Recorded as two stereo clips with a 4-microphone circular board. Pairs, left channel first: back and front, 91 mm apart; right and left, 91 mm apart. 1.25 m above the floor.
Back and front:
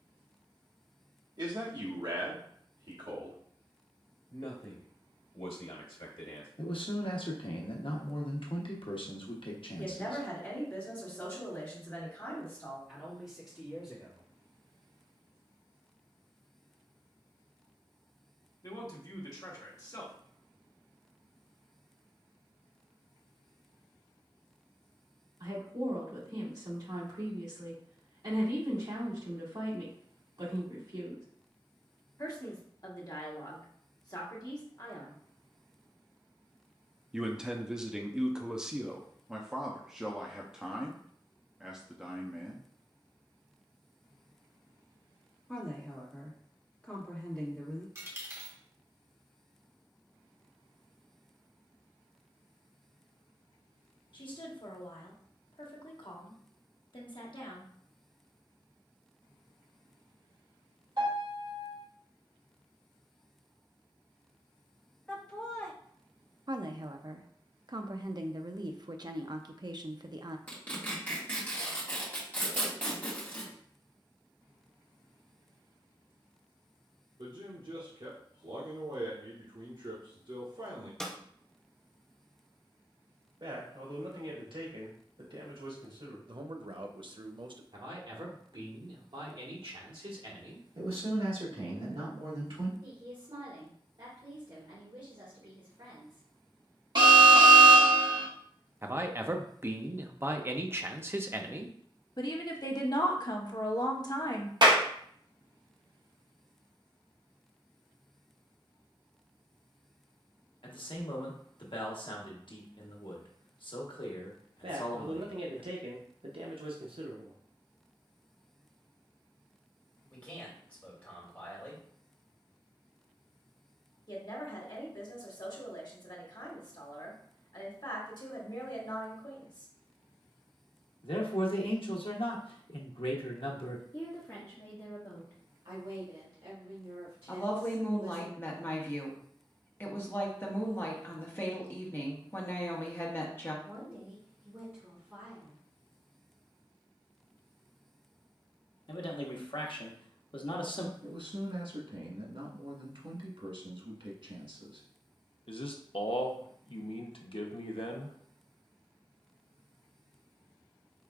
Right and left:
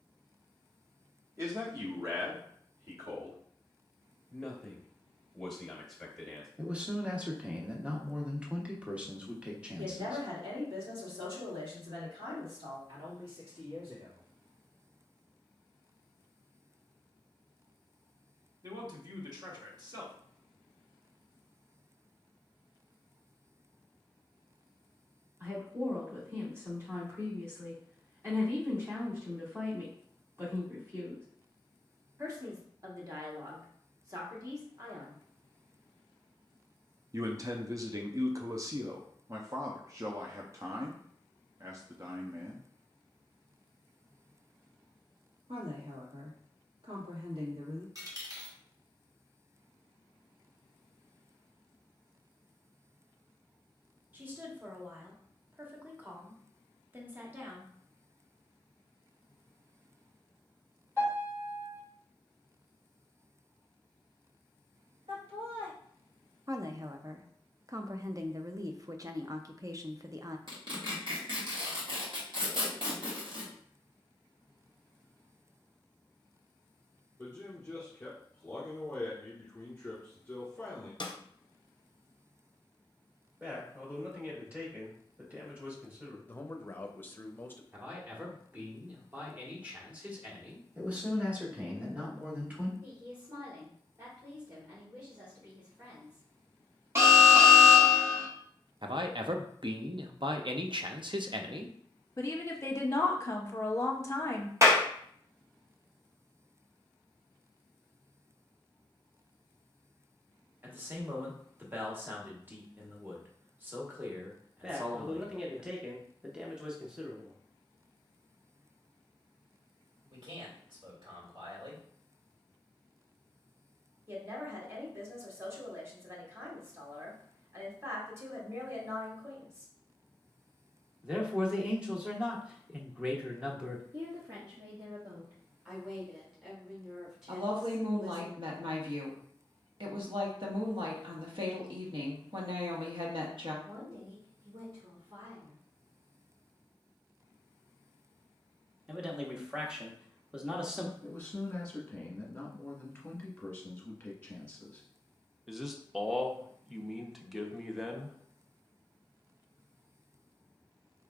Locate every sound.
1.4 s a man speaking: 35° left, 1.4 m
4.3 s a man speaking: 175° right, 1.1 m
6.6 s a man speaking: 165° left, 0.8 m
9.8 s a woman speaking: 110° left, 2 m
12.9 s a man speaking: 85° left, 2 m
18.6 s a man speaking: 130° left, 1.3 m
25.4 s a woman speaking: 30° left, 2 m
32.2 s a man speaking: 140° left, 1.3 m
37.1 s a man speaking: 80° left, 0.5 m
39.3 s a man speaking: 80° left, 0.5 m
45.5 s a woman speaking: 105° left, 1.8 m
48.0 s a dropped coin: 50° left, 1.3 m
54.1 s a woman speaking: 155° left, 1.1 m
61.0 s a piano: 30° left, 2.5 m
65.1 s laughter: 100° left, 1.6 m
66.5 s a woman speaking: 40° left, 0.5 m
70.5 s tearing paper: 110° left, 1.5 m
77.2 s a man speaking: 15° right, 1.6 m
81.0 s a snare drum: 95° right, 0.5 m
83.4 s a man speaking: 20° left, 2.5 m
86.3 s a man speaking: 25° right, 0.6 m
87.7 s a man speaking: 20° left, 1.4 m
90.8 s a man speaking: 15° left, 1.6 m
92.8 s a woman speaking: 25° left, 1.8 m
97.0 s an alarm: 30° left, 0.9 m
98.8 s a man speaking: 65° left, 0.5 m
102.2 s a woman speaking: 145° right, 0.8 m
104.6 s a clap: 35° left, 1.0 m
110.6 s a man speaking: 160° left, 1.1 m
114.6 s a man speaking: 10° left, 0.6 m
120.1 s a man speaking: 110° left, 2.5 m
124.1 s a woman speaking: 145° left, 1.4 m
131.0 s a man speaking: 165° left, 1.0 m
133.9 s a woman speaking: 120° left, 0.9 m
135.7 s a woman speaking: 5° left, 1.7 m
137.3 s a woman speaking: 115° left, 1.1 m
143.7 s a woman speaking: 65° left, 1.7 m
148.9 s a man speaking: 170° left, 0.8 m
151.0 s a man speaking: 20° right, 1.3 m
155.5 s a man speaking: 175° left, 0.7 m